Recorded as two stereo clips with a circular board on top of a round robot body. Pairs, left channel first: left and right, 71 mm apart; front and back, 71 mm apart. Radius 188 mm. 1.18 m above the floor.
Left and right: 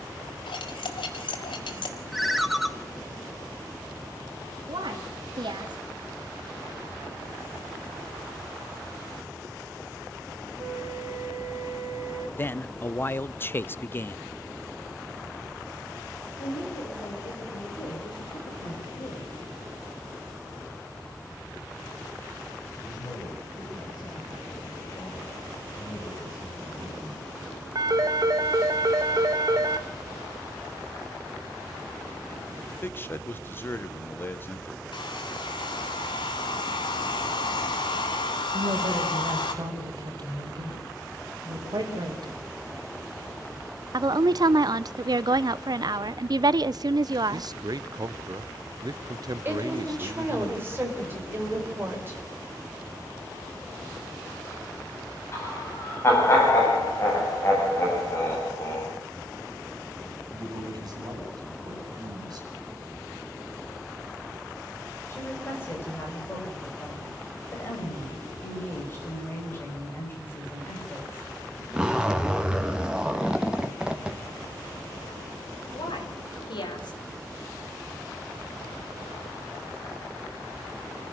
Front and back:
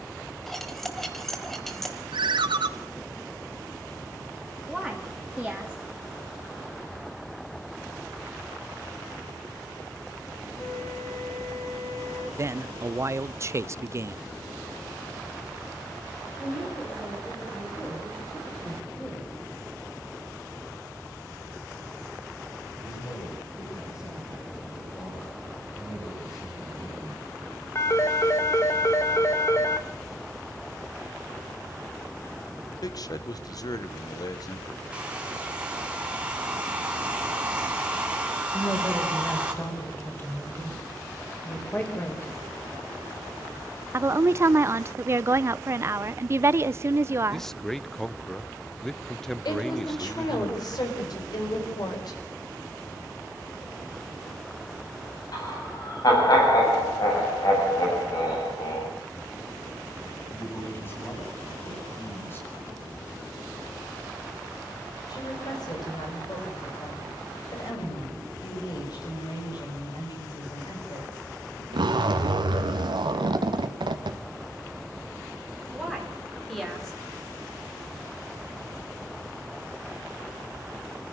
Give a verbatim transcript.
Why? He asked. Then a wild chase began. The big shed was deserted when the lads entered. No better than that song or something. You're quite right. I will only tell my aunt that we are going out for an hour and be ready as soon as you are. This great conqueror lived contemporaneously. It was the trial of the serpent of ill report. She requested to have both of them, but Eleanor, engaged in arranging the entrances and exits. Why? He asked.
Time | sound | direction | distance
0.5 | cutlery clinking | 85° left | 1.5 m
2.1 | a ringtone | straight behind | 1.0 m
4.7 | a woman speaking | 90° right | 2.5 m
10.6 | a flute | 55° right | 3.5 m
12.4 | a man speaking | 140° left | 0.7 m
16.4 | a woman speaking | 65° left | 5.5 m
22.8 | a man speaking | 40° left | 8.5 m
27.8 | a phone ringing | 55° right | 1.2 m
32.7 | a man speaking | 30° left | 1.6 m
34.9 | a hair dryer | 105° left | 2.5 m
38.5 | a woman speaking | 65° right | 5.5 m
43.9 | a woman speaking | 125° right | 0.6 m
47.3 | a man speaking | 85° right | 0.8 m
49.5 | a woman speaking | 30° right | 5.5 m
55.3 | laughter | 35° left | 10 m
60.3 | a man speaking | 60° right | 9.5 m
65.1 | a woman speaking | 30° left | 9 m
71.7 | a zipper | 170° right | 1.8 m
75.7 | a woman speaking | 85° left | 4.5 m